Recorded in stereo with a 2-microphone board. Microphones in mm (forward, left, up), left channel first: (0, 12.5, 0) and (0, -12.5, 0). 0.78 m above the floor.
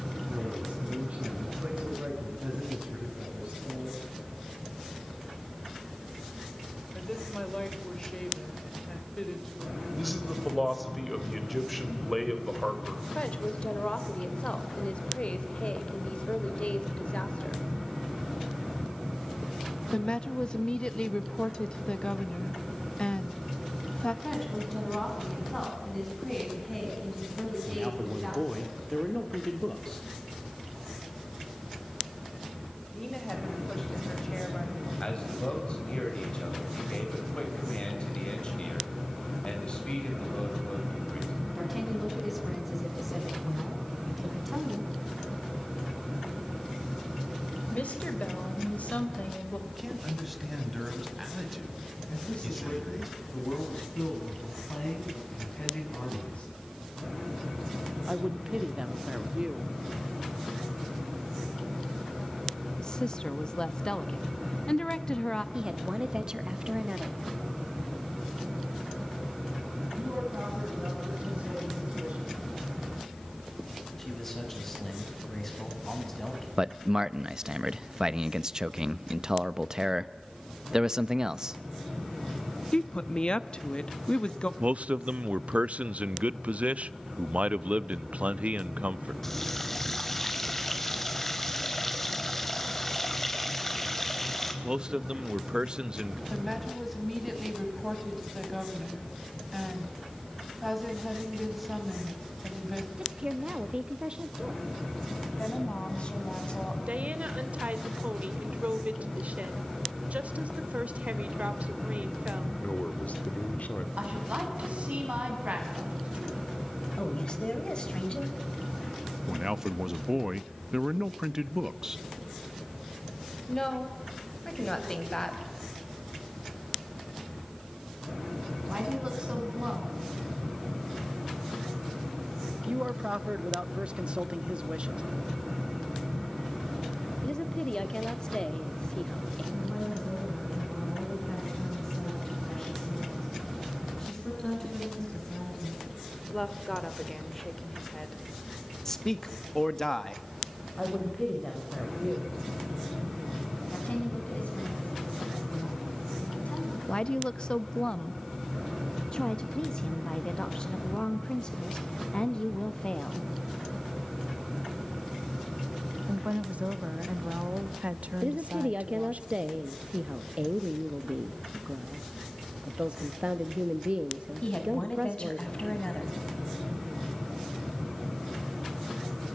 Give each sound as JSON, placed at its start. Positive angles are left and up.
{"t": 0.3, "sound": "a man speaking", "side_deg": -70, "distance_m": 7.5}
{"t": 6.9, "sound": "a woman speaking", "side_deg": 25, "distance_m": 3.5}
{"t": 10.0, "sound": "a man speaking", "side_deg": 5, "distance_m": 3.5}
{"t": 13.2, "sound": "a woman speaking", "side_deg": 45, "distance_m": 3.0}
{"t": 19.9, "sound": "a woman speaking", "side_deg": 45, "distance_m": 1.2}
{"t": 24.2, "sound": "a woman speaking", "side_deg": 10, "distance_m": 8.0}
{"t": 27.7, "sound": "a man speaking", "side_deg": 15, "distance_m": 2.5}
{"t": 32.9, "sound": "a woman speaking", "side_deg": 20, "distance_m": 5.5}
{"t": 35.0, "sound": "a man speaking", "side_deg": 35, "distance_m": 4.5}
{"t": 41.5, "sound": "a woman speaking", "side_deg": 0, "distance_m": 7.5}
{"t": 47.7, "sound": "a woman speaking", "side_deg": 80, "distance_m": 4.0}
{"t": 49.7, "sound": "a man speaking", "side_deg": -5, "distance_m": 5.5}
{"t": 52.1, "sound": "a man speaking", "side_deg": 50, "distance_m": 8.0}
{"t": 58.1, "sound": "a woman speaking", "side_deg": -25, "distance_m": 1.3}
{"t": 62.8, "sound": "a woman speaking", "side_deg": 40, "distance_m": 0.9}
{"t": 65.5, "sound": "a woman speaking", "side_deg": -30, "distance_m": 1.5}
{"t": 70.0, "sound": "a man speaking", "side_deg": -75, "distance_m": 7.5}
{"t": 74.0, "sound": "a man speaking", "side_deg": 15, "distance_m": 7.0}
{"t": 76.6, "sound": "a man speaking", "side_deg": -20, "distance_m": 0.7}
{"t": 82.7, "sound": "a woman speaking", "side_deg": 45, "distance_m": 0.9}
{"t": 84.6, "sound": "a man speaking", "side_deg": -60, "distance_m": 0.6}
{"t": 89.2, "sound": "a running tap", "side_deg": 10, "distance_m": 3.0}
{"t": 94.6, "sound": "a man speaking", "side_deg": -30, "distance_m": 0.7}
{"t": 96.3, "sound": "a woman speaking", "side_deg": 0, "distance_m": 4.5}
{"t": 103.0, "sound": "a woman speaking", "side_deg": -35, "distance_m": 1.1}
{"t": 105.4, "sound": "a woman speaking", "side_deg": 45, "distance_m": 5.0}
{"t": 106.9, "sound": "a woman speaking", "side_deg": -70, "distance_m": 2.5}
{"t": 112.6, "sound": "a man speaking", "side_deg": 75, "distance_m": 2.0}
{"t": 114.0, "sound": "a woman speaking", "side_deg": -55, "distance_m": 7.5}
{"t": 117.0, "sound": "a man speaking", "side_deg": 35, "distance_m": 4.5}
{"t": 119.3, "sound": "a man speaking", "side_deg": -20, "distance_m": 0.9}
{"t": 123.5, "sound": "a woman speaking", "side_deg": 20, "distance_m": 5.0}
{"t": 128.7, "sound": "a woman speaking", "side_deg": -40, "distance_m": 8.5}
{"t": 132.7, "sound": "a man speaking", "side_deg": -40, "distance_m": 1.0}
{"t": 137.2, "sound": "a woman speaking", "side_deg": 30, "distance_m": 1.4}
{"t": 139.5, "sound": "a woman speaking", "side_deg": 25, "distance_m": 9.0}
{"t": 146.3, "sound": "a woman speaking", "side_deg": 15, "distance_m": 2.5}
{"t": 148.8, "sound": "a man speaking", "side_deg": 25, "distance_m": 1.4}
{"t": 150.8, "sound": "a woman speaking", "side_deg": 10, "distance_m": 4.0}
{"t": 153.7, "sound": "a woman speaking", "side_deg": 80, "distance_m": 8.5}
{"t": 156.9, "sound": "a woman speaking", "side_deg": 45, "distance_m": 0.8}
{"t": 159.1, "sound": "a woman speaking", "side_deg": 40, "distance_m": 1.2}
{"t": 166.1, "sound": "a woman speaking", "side_deg": -65, "distance_m": 0.8}
{"t": 168.2, "sound": "a woman speaking", "side_deg": -45, "distance_m": 1.0}
{"t": 174.4, "sound": "a woman speaking", "side_deg": 45, "distance_m": 5.0}